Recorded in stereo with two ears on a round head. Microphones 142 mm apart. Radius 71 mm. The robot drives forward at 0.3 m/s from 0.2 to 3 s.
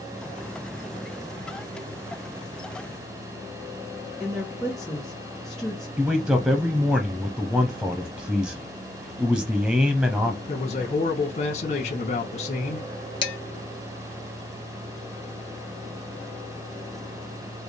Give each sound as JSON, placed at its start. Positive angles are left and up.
{"t": 4.2, "sound": "a woman speaking", "side_deg": 5, "distance_m": 0.8}
{"t": 6.0, "sound": "a man speaking", "side_deg": -10, "distance_m": 0.6}
{"t": 10.5, "sound": "a man speaking", "side_deg": 50, "distance_m": 0.8}
{"t": 13.2, "sound": "dishes clattering", "side_deg": 35, "distance_m": 0.8}